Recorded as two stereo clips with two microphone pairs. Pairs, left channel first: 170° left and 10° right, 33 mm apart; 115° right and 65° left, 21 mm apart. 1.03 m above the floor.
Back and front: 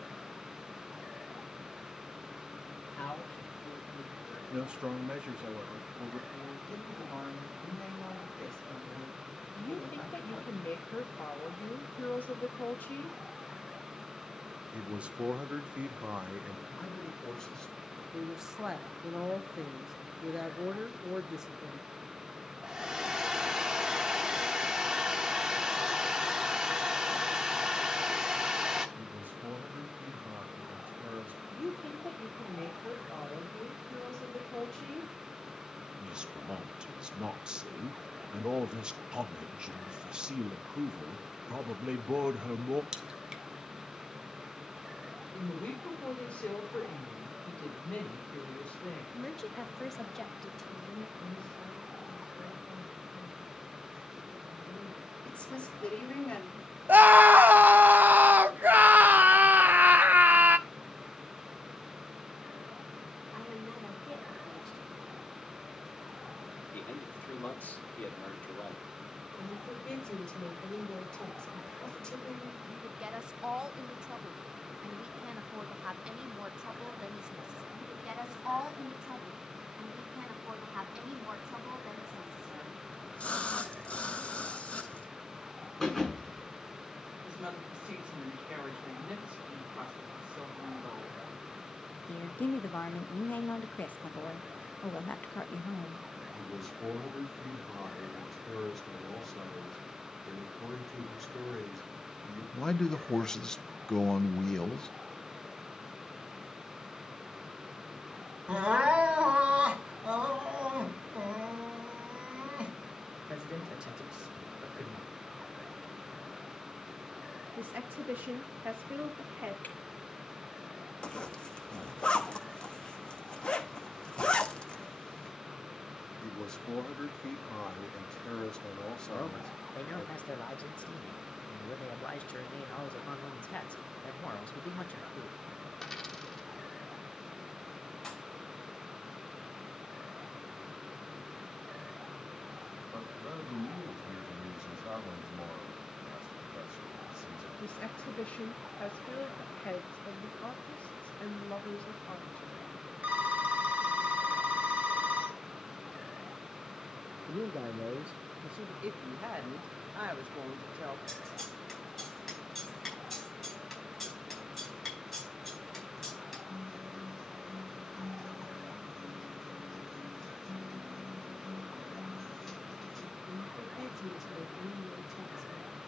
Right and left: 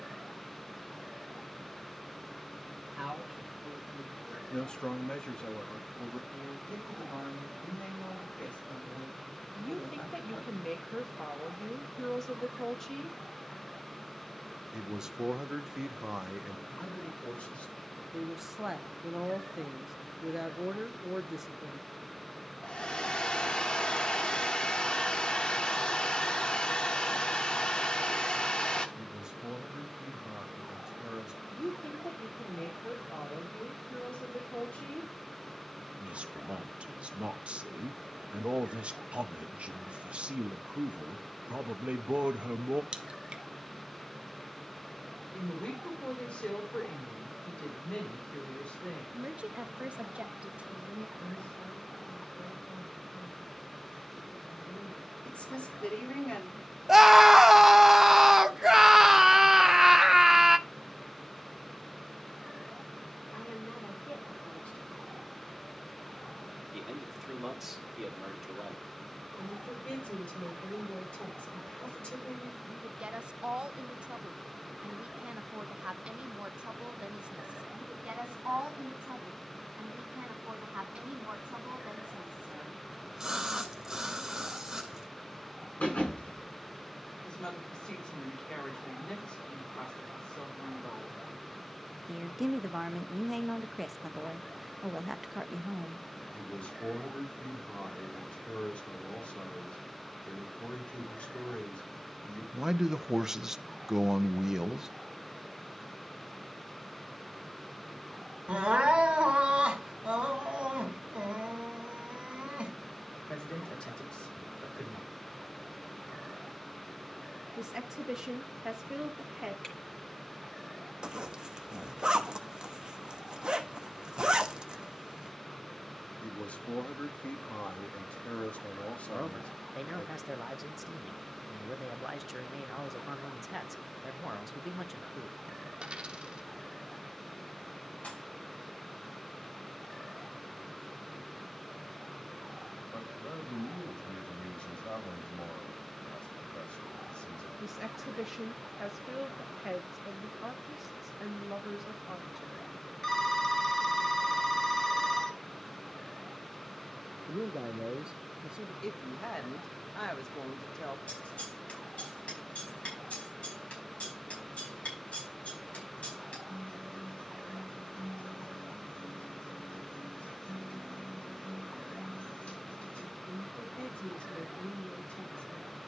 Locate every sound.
2.9 s a man speaking: 155° left, 2 m
4.5 s a man speaking: 65° right, 1.1 m
6.3 s a woman speaking: 115° right, 5 m
9.6 s a woman speaking: 170° left, 1.2 m
14.7 s a man speaking: 10° left, 0.5 m
16.7 s a man speaking: 115° right, 3 m
18.1 s a woman speaking: 10° left, 0.6 m
22.6 s a hair dryer: 75° right, 1.1 m
29.0 s a man speaking: 5° left, 1.7 m
31.5 s a woman speaking: 115° right, 2.5 m
36.0 s a man speaking: 45° left, 0.9 m
42.9 s a crack: 40° left, 0.9 m
45.3 s a woman speaking: 140° right, 3 m
49.1 s a woman speaking: 90° left, 0.9 m
51.2 s a woman speaking: 115° right, 4.5 m
55.2 s a woman speaking: 140° right, 3 m
56.9 s a scream: 10° right, 0.6 m
63.3 s a woman speaking: 100° right, 7.5 m
66.7 s a man speaking: 150° left, 2.5 m
69.4 s a woman speaking: 130° right, 3.5 m
72.7 s a woman speaking: 40° left, 0.5 m
77.7 s a woman speaking: 55° left, 2.5 m
82.9 s a splash: 125° left, 2 m
85.8 s a thud: 105° right, 6 m
87.2 s a woman speaking: 65° right, 3.5 m
92.1 s a woman speaking: 150° left, 0.7 m
96.3 s a man speaking: 100° right, 3.5 m
102.5 s a man speaking: 115° left, 0.5 m
108.5 s crying: 40° left, 2 m
113.3 s a man speaking: 70° right, 3.5 m
117.6 s a woman speaking: 5° right, 1.2 m
119.6 s a camera shutter: 175° right, 2 m
121.0 s a zipper: 115° left, 1.0 m
126.2 s a man speaking: 125° right, 1.1 m
129.1 s a man speaking: 155° left, 0.8 m
135.7 s a dropped coin: 95° left, 1.1 m
138.0 s a pop: 115° right, 3.5 m
142.9 s a man speaking: 75° right, 5.5 m
147.6 s a woman speaking: 145° left, 0.8 m
153.0 s a phone ringing: 45° right, 1.2 m
157.3 s a man speaking: 20° left, 0.5 m
158.8 s a woman speaking: 50° right, 0.9 m
161.1 s scissors: 105° right, 4.5 m
166.5 s a guitar: 100° right, 4.5 m
173.2 s a woman speaking: 90° right, 2.5 m